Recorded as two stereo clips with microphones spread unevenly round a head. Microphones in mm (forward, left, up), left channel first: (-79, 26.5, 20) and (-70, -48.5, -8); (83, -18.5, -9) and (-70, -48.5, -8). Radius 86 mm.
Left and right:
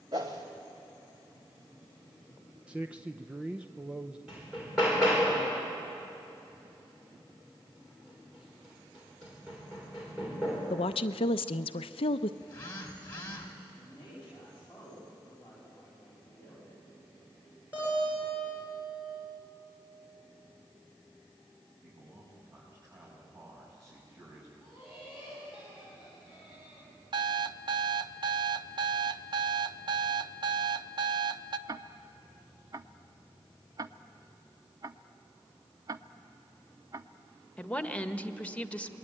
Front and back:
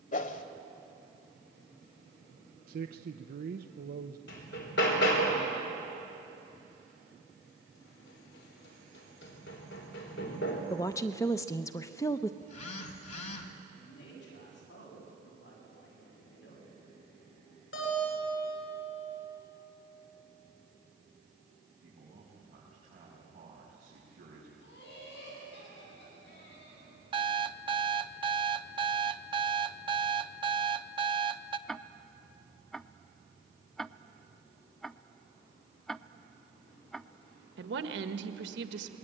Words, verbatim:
sixty degrees below. The watching Philistines were filled with At one end he perceived a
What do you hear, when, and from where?
0.1 s a whoosh: 15° right, 1.3 m
2.7 s a man speaking: 145° right, 0.7 m
4.3 s hammering: 5° left, 3.5 m
10.7 s a woman speaking: 85° left, 0.6 m
12.4 s a phone buzzing: 50° left, 1.5 m
13.8 s a man speaking: 15° left, 8 m
17.7 s a guitar: 20° left, 9 m
21.8 s a man speaking: 120° right, 6.5 m
24.6 s laughter: 5° left, 9 m
27.1 s an alarm clock: 115° right, 0.8 m
31.7 s ticking: 75° right, 0.6 m
37.6 s a woman speaking: straight behind, 1.6 m